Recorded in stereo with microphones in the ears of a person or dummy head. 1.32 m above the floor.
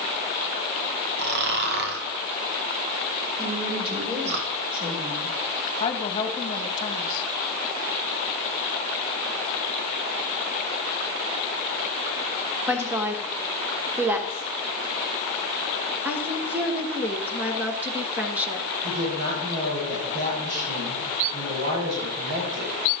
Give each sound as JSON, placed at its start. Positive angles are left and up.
{"t": 1.2, "sound": "snoring", "side_deg": -60, "distance_m": 1.6}
{"t": 3.4, "sound": "a woman speaking", "side_deg": -25, "distance_m": 3.5}
{"t": 5.8, "sound": "a woman speaking", "side_deg": 30, "distance_m": 1.6}
{"t": 12.7, "sound": "a woman speaking", "side_deg": -10, "distance_m": 1.5}
{"t": 16.1, "sound": "a woman speaking", "side_deg": -5, "distance_m": 1.3}
{"t": 18.8, "sound": "a woman speaking", "side_deg": -65, "distance_m": 7.5}